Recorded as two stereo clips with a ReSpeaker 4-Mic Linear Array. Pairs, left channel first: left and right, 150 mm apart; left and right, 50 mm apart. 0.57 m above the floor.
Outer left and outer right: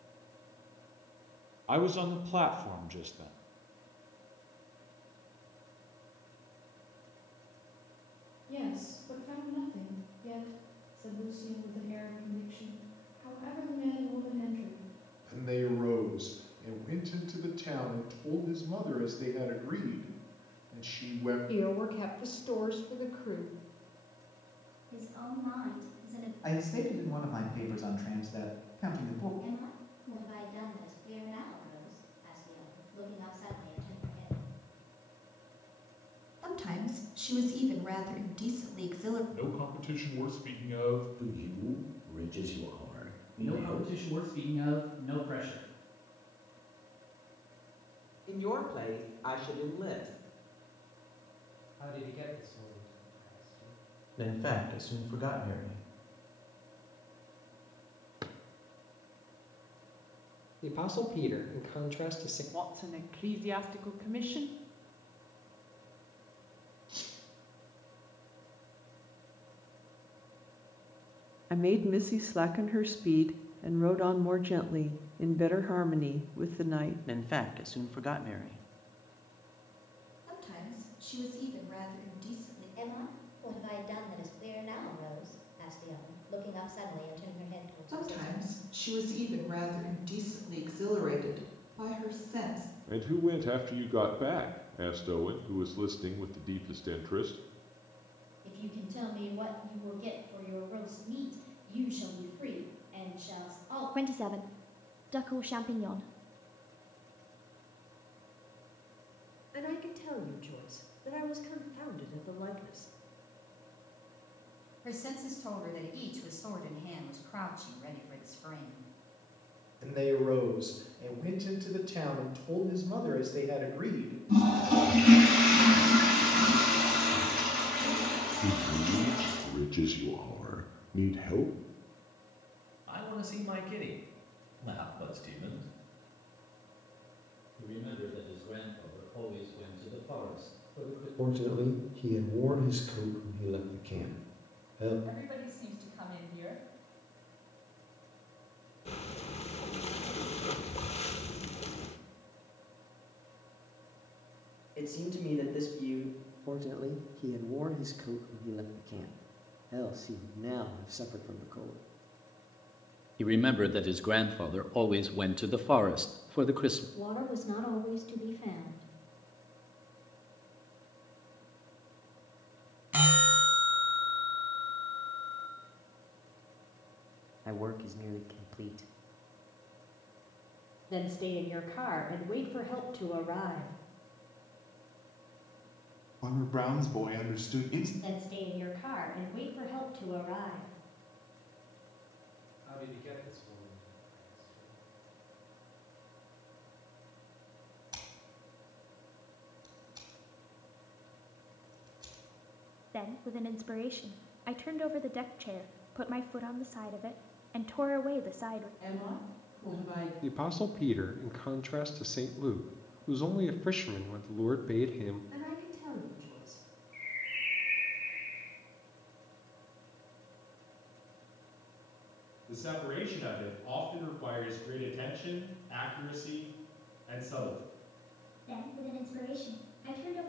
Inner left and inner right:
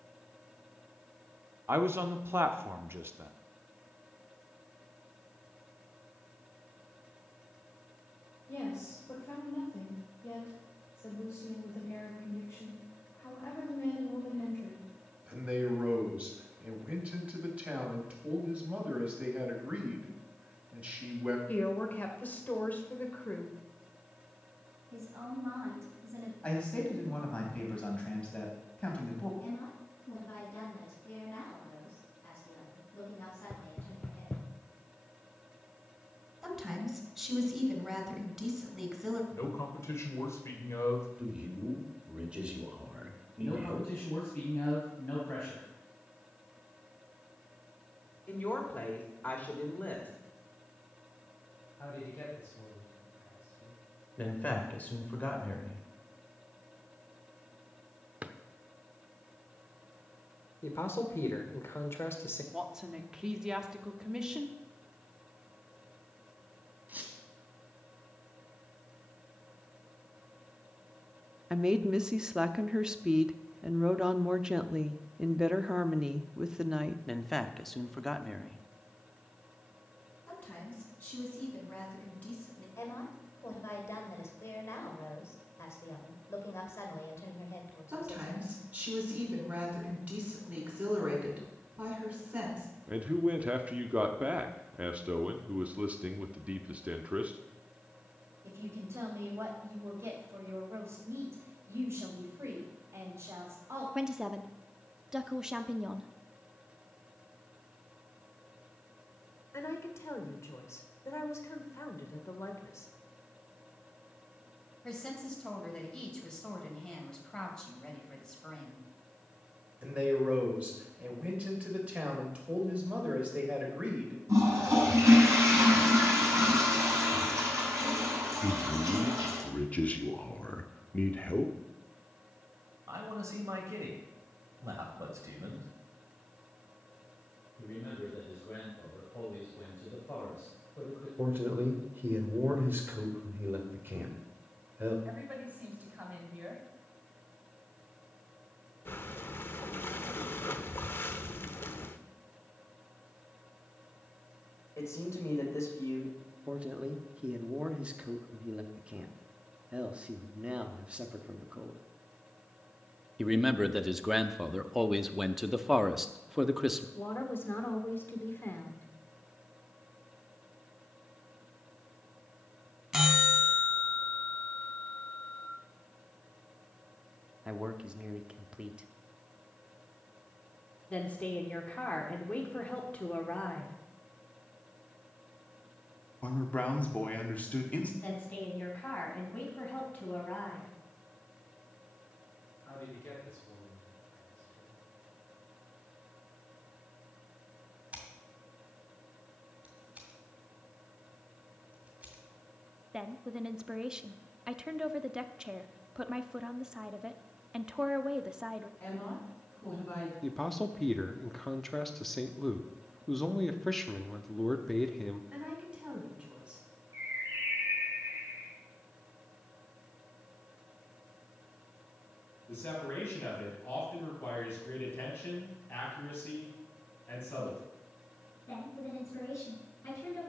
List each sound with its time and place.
1.7 s a man speaking: 50° right (ahead or behind), 0.8 m
8.5 s a woman speaking: 55° left (ahead or behind), 3 m
15.3 s a man speaking: 30° right (ahead or behind), 3 m
21.5 s a woman speaking: 35° left (ahead or behind), 1.8 m
24.9 s a woman speaking: 60° right (ahead or behind), 5 m
26.4 s a man speaking: 25° left (ahead or behind), 3 m
29.4 s a woman speaking: 45° left (ahead or behind), 7.5 m
33.5 s knocking: 15° left (ahead or behind), 0.6 m
36.4 s a woman speaking: 10° right (ahead or behind), 3 m
39.3 s a man speaking: 65° left (ahead or behind), 2 m
41.2 s a man speaking: 20° right (ahead or behind), 2.5 m
43.4 s a man speaking: 45° left (ahead or behind), 3.5 m
48.3 s a woman speaking: 30° left (ahead or behind), 1.8 m
51.8 s a man speaking: 35° left (ahead or behind), 3.5 m
54.2 s a man speaking: 30° left (ahead or behind), 1.7 m
58.2 s a drawer: 25° right (ahead or behind), 0.6 m
60.6 s a man speaking: 50° left (ahead or behind), 1.5 m
62.5 s a woman speaking: 10° right (ahead or behind), 1.2 m
66.9 s a squeak: 30° right (ahead or behind), 2 m
71.5 s a woman speaking: 10° right (ahead or behind), 0.6 m
77.1 s a man speaking: 5° left (ahead or behind), 0.7 m
80.3 s a woman speaking: 35° left (ahead or behind), 4.5 m
82.8 s a woman speaking: 60° left (ahead or behind), 2.5 m
87.9 s a woman speaking: 35° right (ahead or behind), 5 m
92.9 s a man speaking: 25° right (ahead or behind), 0.7 m
98.4 s a woman speaking: 60° right (ahead or behind), 2.5 m
104.0 s a woman speaking: 10° right (ahead or behind), 0.6 m
109.5 s a woman speaking: 65° left (ahead or behind), 1.7 m
114.8 s a woman speaking: 15° left (ahead or behind), 3 m
119.8 s a man speaking: 30° right (ahead or behind), 3 m
124.3 s a toilet flushing: 70° right (ahead or behind), 5.5 m
128.4 s a man speaking: 30° left (ahead or behind), 1.0 m
132.9 s a man speaking: 70° right (ahead or behind), 3 m
137.6 s a man speaking: 45° left (ahead or behind), 3 m
141.2 s a man speaking: 45° right (ahead or behind), 2 m
145.1 s a woman speaking: 30° right (ahead or behind), 2.5 m
148.8 s breathing: 45° left (ahead or behind), 0.7 m
154.8 s a man speaking: 70° left (ahead or behind), 2.5 m
156.5 s a man speaking: 20° right (ahead or behind), 0.9 m
163.2 s a man speaking: 5° right (ahead or behind), 0.6 m
166.9 s a woman speaking: 45° left (ahead or behind), 1.5 m
172.9 s a bell: 10° right (ahead or behind), 1.1 m
177.4 s a man speaking: 20° right (ahead or behind), 0.9 m
180.9 s a woman speaking: 25° left (ahead or behind), 1.4 m
186.2 s a man speaking: 30° left (ahead or behind), 1.5 m
188.0 s a woman speaking: 35° left (ahead or behind), 3.5 m
192.7 s a man speaking: 40° left (ahead or behind), 6 m
197.9 s scissors: 25° right (ahead or behind), 2.5 m
202.9 s a woman speaking: 15° right (ahead or behind), 0.6 m
208.8 s a woman speaking: 40° left (ahead or behind), 6 m
210.2 s a man speaking: 5° left (ahead or behind), 0.7 m
215.3 s a woman speaking: 25° right (ahead or behind), 4 m
216.9 s a bird: 70° right (ahead or behind), 3.5 m
222.5 s a man speaking: 45° left (ahead or behind), 5.5 m
228.5 s a woman speaking: 65° left (ahead or behind), 6.5 m